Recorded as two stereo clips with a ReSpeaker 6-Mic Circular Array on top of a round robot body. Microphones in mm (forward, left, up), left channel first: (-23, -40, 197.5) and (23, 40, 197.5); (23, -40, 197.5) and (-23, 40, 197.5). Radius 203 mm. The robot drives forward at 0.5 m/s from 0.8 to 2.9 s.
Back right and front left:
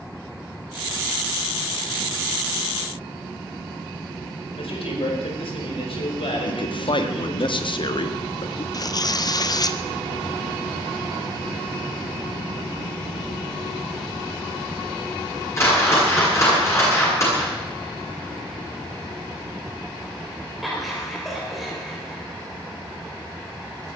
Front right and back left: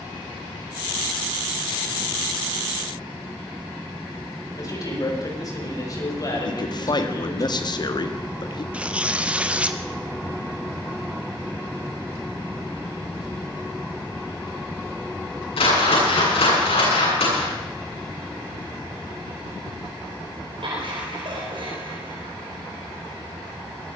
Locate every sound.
4.6 s a man speaking: 110° right, 5 m
6.5 s a man speaking: 95° right, 1.8 m
8.7 s tearing paper: 165° right, 1.2 m
15.6 s a whoosh: 60° right, 8.5 m
20.6 s laughter: 150° left, 4.5 m